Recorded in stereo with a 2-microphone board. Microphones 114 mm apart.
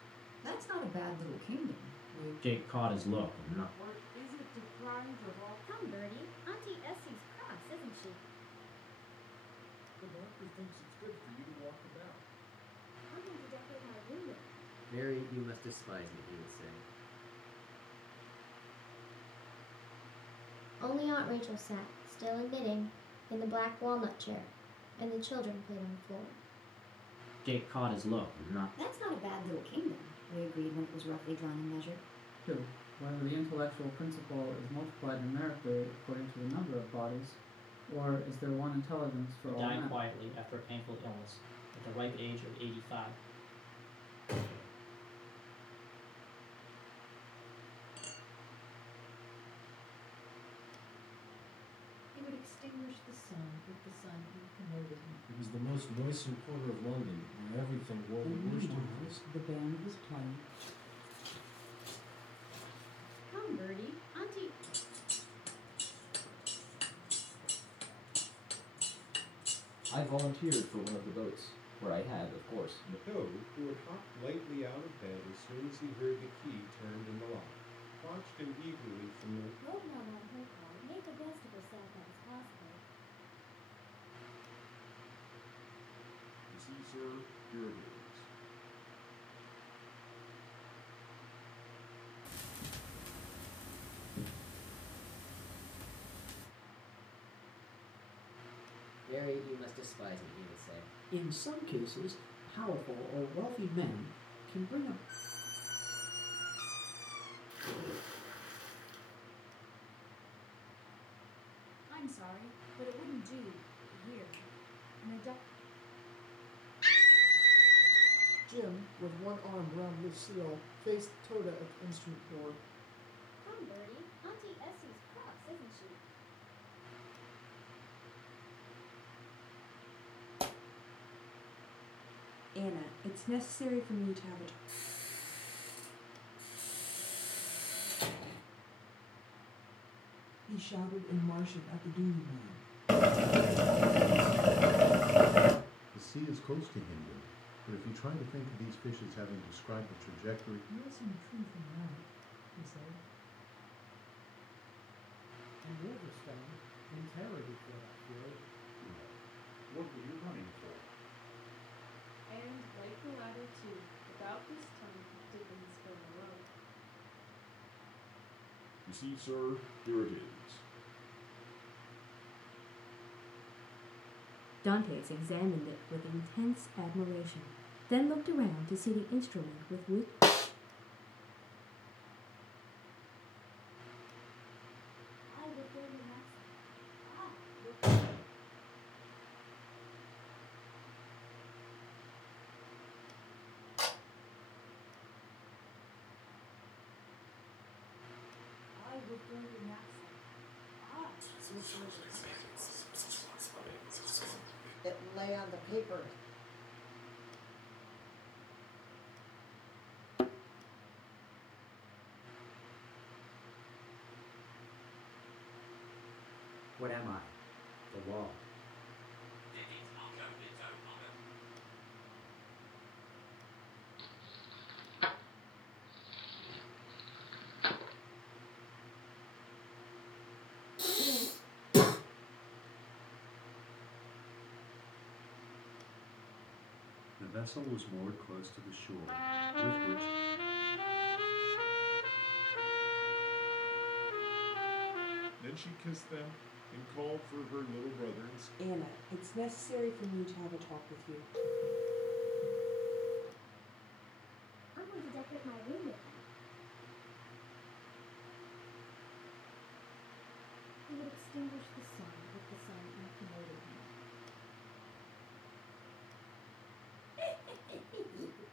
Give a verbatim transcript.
That's not a bad little kingdom. Jake caught his look. No. Or is it deprived of all? Come, Bertie. Auntie Essie's cross, isn't she? The doctor thinks it's good for you to walk about. I'm going to decorate my window. Mary, you must despise me, he would say. Only Aunt Rachel sat, still and knitting, in the black walnut chair, and the children played on the floor. Jake caught his look. Not. That's not a bad little kingdom, we agreed when it was roughly drawn and measured. True. Whether the intellectual principle is multiplied numerically according to the number of bodies, or is there one intelligence for all men? He died quietly after a painful illness, at the ripe age of eighty-five. He would extinguish the sun if the sun incommoded him. It was the most noisome corner of London, where everything wore the worst influence. The band was playing. Come, Bertie. Auntie... I volunteered for one of the boats, where I had, of course. Toad, who had hopped lightly out of bed as soon as he heard the key turned in the lock, watched him eagerly from the... Hope not on her part. Make the best of herself as possible. You see, sir, here it is. Mary, you must despise me, he would say. In some cases, powerful or wealthy men can bring up... I'm sorry, but it wouldn't do here. And I don't... Jim, with one arm round Lucille, faced Toda at the instrument board. Come, Bertie. Auntie Essie's cross, isn't she? Anna, it's necessary for me to have a... He shouted in Martian at the duty man. The sea is close to Hindon, but if you try to think of these fish as having described the trajectory... There is some truth in that, he said. And Wolverstone interrogated for that field. What were you running for? And, like the latter too, about this time Dickens for the road. You see, sir, here it is. Dantes examined it with intense admiration, then looked around to see the instrument with which... It lay on the paper. What am I? The law. The vessel was moored close to the shore, with which then she kissed them and called for her little brothers. Anna, it's necessary for me to have a talk with you. I'm going to decorate my window. He would extinguish the sun if the sun incommoded him.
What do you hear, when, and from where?
0.4 s a woman speaking: 25° right (ahead or behind), 1.6 m; by 2.3 s 35° right (ahead or behind), 1.9 m
2.4 s a man speaking: centre (ahead or behind), 1.4 m
3.8 s a woman speaking: 35° left (ahead or behind), 4 m
5.6 s a woman speaking: 15° left (ahead or behind), 1.3 m
10.0 s a man speaking: 20° left (ahead or behind), 2.0 m
13.1 s a woman speaking: 35° left (ahead or behind), 2.5 m
14.9 s a man speaking: 15° right (ahead or behind), 1.1 m
20.8 s a woman speaking: 35° left (ahead or behind), 1.4 m
27.4 s a man speaking: centre (ahead or behind), 1.2 m
28.8 s a woman speaking: 60° left (ahead or behind), 3 m
32.5 s a man speaking: 25° left (ahead or behind), 1.4 m
39.5 s a man speaking: 65° left (ahead or behind), 4 m
44.3 s a gunshot: 10° left (ahead or behind), 1.9 m
48.0 s a clink: 55° left (ahead or behind), 1.8 m
52.1 s a woman speaking: 10° left (ahead or behind), 2 m
55.3 s a man speaking: 40° left (ahead or behind), 2.5 m
58.2 s a woman speaking: 65° left (ahead or behind), 3.5 m
60.5 s footsteps: 60° left (ahead or behind), 4.5 m; by 63.2 s 40° left (ahead or behind), 4 m
63.3 s a woman speaking: 10° left (ahead or behind), 1.8 m
64.6 s scissors: 60° left (ahead or behind), 1.5 m
69.9 s a man speaking: 35° left (ahead or behind), 4 m
73.1 s a man speaking: 5° left (ahead or behind), 1.7 m
79.6 s a woman speaking: 55° left (ahead or behind), 3 m
86.5 s a man speaking: 30° left (ahead or behind), 1.3 m
92.2 s a thud: 45° left (ahead or behind), 2.5 m
99.1 s a man speaking: 45° left (ahead or behind), 2.5 m
101.1 s a man speaking: 50° left (ahead or behind), 2 m
105.1 s a squeak: 25° left (ahead or behind), 0.6 m
107.5 s a splash: 10° right (ahead or behind), 1.5 m
111.9 s a woman speaking: 20° left (ahead or behind), 1.9 m
114.3 s a finger snap: 45° left (ahead or behind), 2 m
116.8 s a scream: 30° left (ahead or behind), 2.5 m
118.5 s a woman speaking: 35° right (ahead or behind), 1.3 m
123.4 s a woman speaking: 50° left (ahead or behind), 4 m
130.4 s tearing paper: 55° right (ahead or behind), 0.9 m
132.6 s a woman speaking: 5° left (ahead or behind), 1.2 m
134.7 s a squeak: 50° left (ahead or behind), 1.5 m
140.5 s a woman speaking: 60° left (ahead or behind), 3 m
142.9 s boiling: centre (ahead or behind), 1.6 m
145.9 s a man speaking: 25° left (ahead or behind), 1.5 m
150.7 s a woman speaking: 25° right (ahead or behind), 1.8 m
155.6 s a man speaking: 35° left (ahead or behind), 1.2 m
158.8 s a man speaking: centre (ahead or behind), 1.8 m
162.3 s a woman speaking: 70° left (ahead or behind), 5 m
168.9 s a man speaking: 60° left (ahead or behind), 2 m
174.6 s a woman speaking: 25° left (ahead or behind), 1.1 m
180.2 s a snare drum: 25° left (ahead or behind), 1.1 m
185.3 s a woman speaking: 55° left (ahead or behind), 4 m
187.8 s a gunshot: 25° left (ahead or behind), 3 m
193.8 s a camera shutter: 65° left (ahead or behind), 3 m
198.8 s a woman speaking: 40° left (ahead or behind), 3 m
201.2 s whispering: 20° right (ahead or behind), 1.5 m
204.8 s a woman speaking: 35° left (ahead or behind), 2.5 m
210.2 s a thud: 55° left (ahead or behind), 0.5 m
216.8 s a man speaking: 25° right (ahead or behind), 1.9 m
219.5 s whispering: 60° left (ahead or behind), 3 m
224.0 s keys jangling: 50° left (ahead or behind), 1.4 m
230.8 s breathing: 45° left (ahead or behind), 1.7 m
237.2 s a man speaking: 20° right (ahead or behind), 1.1 m
239.1 s a trumpet: 55° left (ahead or behind), 0.5 m
245.4 s a man speaking: 5° right (ahead or behind), 1.4 m
248.6 s a woman speaking: 65° left (ahead or behind), 3.5 m
251.3 s a phone ringing: 65° left (ahead or behind), 4 m
254.8 s a woman speaking: 70° left (ahead or behind), 4 m
260.9 s a woman speaking: 50° left (ahead or behind), 3 m
267.2 s laughter: 15° left (ahead or behind), 1.7 m